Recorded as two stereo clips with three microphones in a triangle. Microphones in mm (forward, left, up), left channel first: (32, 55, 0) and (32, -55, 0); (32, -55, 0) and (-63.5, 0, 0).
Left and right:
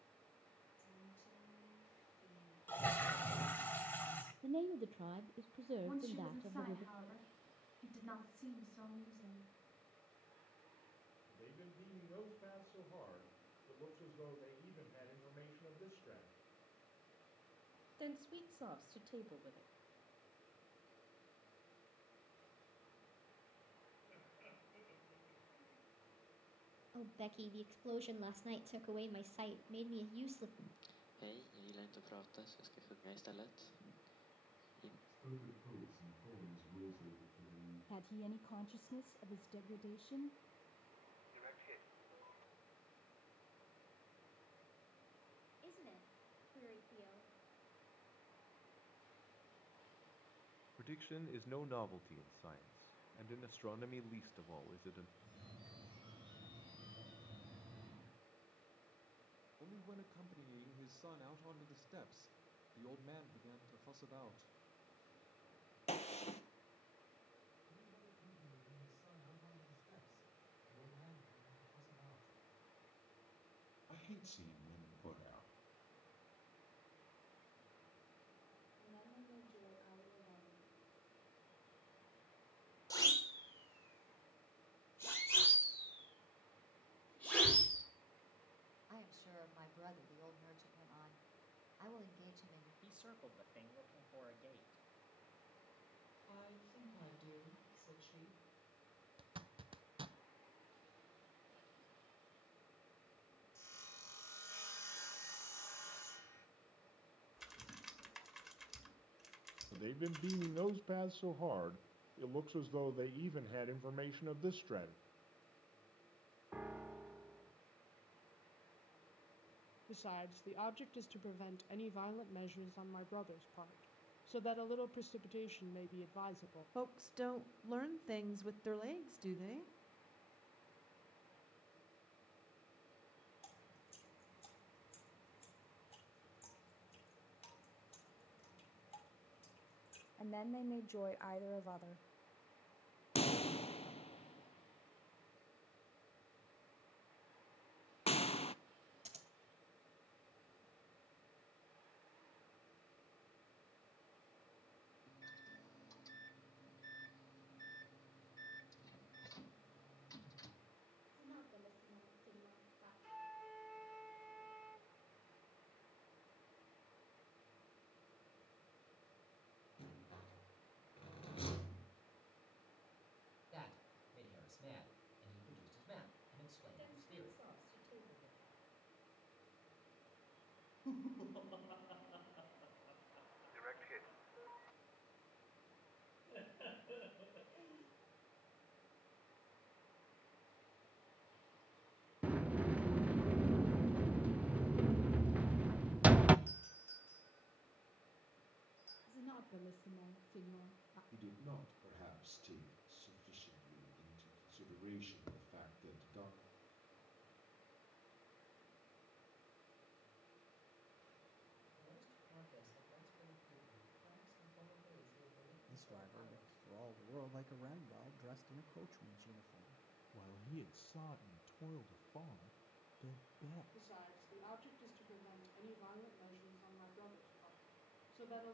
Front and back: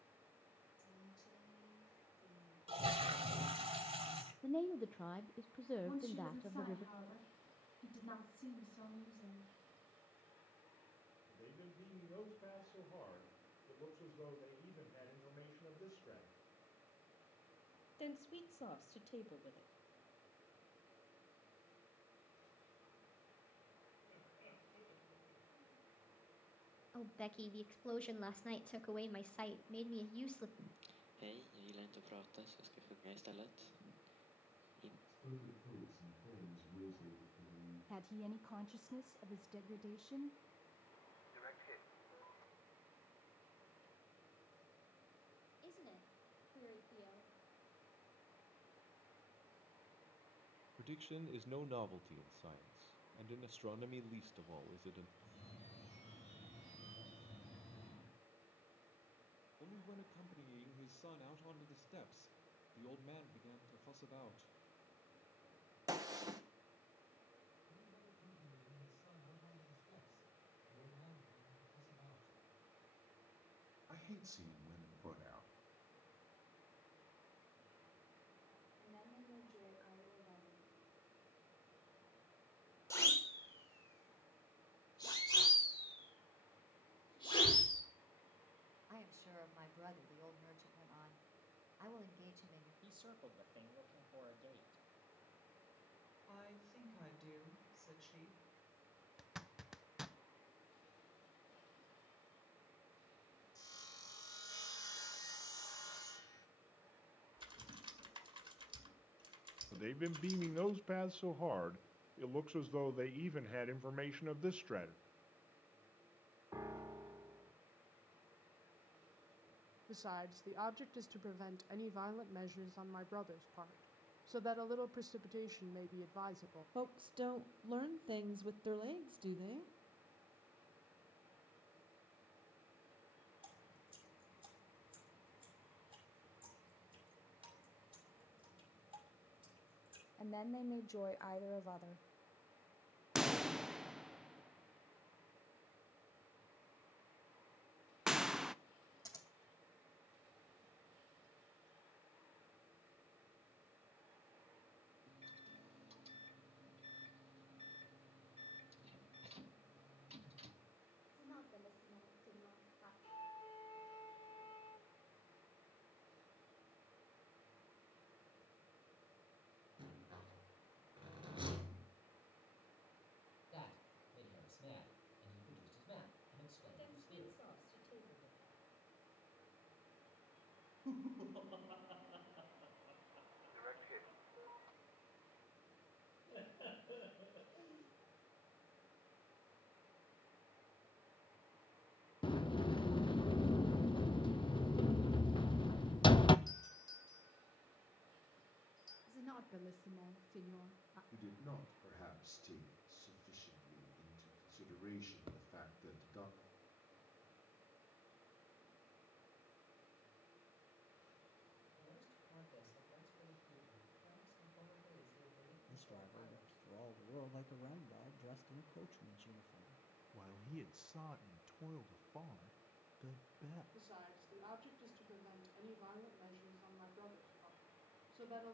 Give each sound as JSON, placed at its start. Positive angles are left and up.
{"t": 0.8, "sound": "a woman speaking", "azimuth_deg": 15, "distance_m": 8.0}
{"t": 2.7, "sound": "a toilet flushing", "azimuth_deg": 160, "distance_m": 2.0}
{"t": 4.4, "sound": "a woman speaking", "azimuth_deg": -110, "distance_m": 0.7}
{"t": 5.8, "sound": "a woman speaking", "azimuth_deg": 5, "distance_m": 9.5}
{"t": 11.3, "sound": "a man speaking", "azimuth_deg": 25, "distance_m": 5.0}
{"t": 18.0, "sound": "a woman speaking", "azimuth_deg": -45, "distance_m": 2.0}
{"t": 24.0, "sound": "laughter", "azimuth_deg": 0, "distance_m": 9.0}
{"t": 26.9, "sound": "a woman speaking", "azimuth_deg": -110, "distance_m": 1.8}
{"t": 30.6, "sound": "singing", "azimuth_deg": 140, "distance_m": 1.0}
{"t": 35.1, "sound": "a man speaking", "azimuth_deg": -10, "distance_m": 7.0}
{"t": 37.9, "sound": "a woman speaking", "azimuth_deg": 65, "distance_m": 0.6}
{"t": 40.9, "sound": "a man speaking", "azimuth_deg": -85, "distance_m": 1.8}
{"t": 45.6, "sound": "a woman speaking", "azimuth_deg": 20, "distance_m": 3.5}
{"t": 50.8, "sound": "a man speaking", "azimuth_deg": 160, "distance_m": 0.8}
{"t": 55.2, "sound": "a phone ringing", "azimuth_deg": -45, "distance_m": 5.0}
{"t": 59.6, "sound": "a man speaking", "azimuth_deg": -40, "distance_m": 1.7}
{"t": 65.9, "sound": "a gunshot", "azimuth_deg": 95, "distance_m": 1.4}
{"t": 67.7, "sound": "a man speaking", "azimuth_deg": -30, "distance_m": 8.0}
{"t": 73.9, "sound": "a man speaking", "azimuth_deg": 90, "distance_m": 3.0}
{"t": 78.8, "sound": "a woman speaking", "azimuth_deg": 50, "distance_m": 4.0}
{"t": 82.9, "sound": "a siren", "azimuth_deg": 35, "distance_m": 5.0}
{"t": 88.9, "sound": "a woman speaking", "azimuth_deg": -145, "distance_m": 2.5}
{"t": 92.8, "sound": "a man speaking", "azimuth_deg": -170, "distance_m": 1.9}
{"t": 96.3, "sound": "a woman speaking", "azimuth_deg": 55, "distance_m": 5.5}
{"t": 99.2, "sound": "a zipper", "azimuth_deg": -125, "distance_m": 0.5}
{"t": 103.5, "sound": "sawing", "azimuth_deg": 25, "distance_m": 2.0}
{"t": 107.4, "sound": "typing on a keyboard", "azimuth_deg": -175, "distance_m": 2.0}
{"t": 109.7, "sound": "a man speaking", "azimuth_deg": -130, "distance_m": 0.9}
{"t": 116.5, "sound": "a piano", "azimuth_deg": -160, "distance_m": 0.7}
{"t": 119.9, "sound": "a woman speaking", "azimuth_deg": 95, "distance_m": 0.7}
{"t": 126.8, "sound": "a woman speaking", "azimuth_deg": -170, "distance_m": 0.9}
{"t": 133.4, "sound": "dripping", "azimuth_deg": 115, "distance_m": 6.0}
{"t": 140.2, "sound": "a woman speaking", "azimuth_deg": 25, "distance_m": 0.8}
{"t": 143.2, "sound": "a pop", "azimuth_deg": 65, "distance_m": 0.6}
{"t": 149.1, "sound": "scissors", "azimuth_deg": -90, "distance_m": 2.0}
{"t": 155.1, "sound": "a microwave", "azimuth_deg": 145, "distance_m": 1.3}
{"t": 161.1, "sound": "a woman speaking", "azimuth_deg": -90, "distance_m": 4.0}
{"t": 163.0, "sound": "a flute", "azimuth_deg": -5, "distance_m": 3.0}
{"t": 169.8, "sound": "a rattle", "azimuth_deg": 115, "distance_m": 3.5}
{"t": 173.5, "sound": "a man speaking", "azimuth_deg": 0, "distance_m": 9.0}
{"t": 176.8, "sound": "a woman speaking", "azimuth_deg": -60, "distance_m": 7.0}
{"t": 180.8, "sound": "laughter", "azimuth_deg": 125, "distance_m": 3.5}
{"t": 183.1, "sound": "a man speaking", "azimuth_deg": -170, "distance_m": 2.0}
{"t": 186.3, "sound": "laughter", "azimuth_deg": 20, "distance_m": 7.5}
{"t": 192.2, "sound": "a sliding door", "azimuth_deg": -15, "distance_m": 0.6}
{"t": 196.5, "sound": "a doorbell", "azimuth_deg": 20, "distance_m": 7.5}
{"t": 199.1, "sound": "a woman speaking", "azimuth_deg": 65, "distance_m": 1.3}
{"t": 201.1, "sound": "a man speaking", "azimuth_deg": -85, "distance_m": 4.0}
{"t": 205.3, "sound": "a thud", "azimuth_deg": 135, "distance_m": 1.3}
{"t": 211.8, "sound": "a man speaking", "azimuth_deg": -50, "distance_m": 8.0}
{"t": 215.7, "sound": "a man speaking", "azimuth_deg": -30, "distance_m": 1.1}
{"t": 220.1, "sound": "a man speaking", "azimuth_deg": 70, "distance_m": 0.7}
{"t": 223.7, "sound": "a woman speaking", "azimuth_deg": 115, "distance_m": 5.0}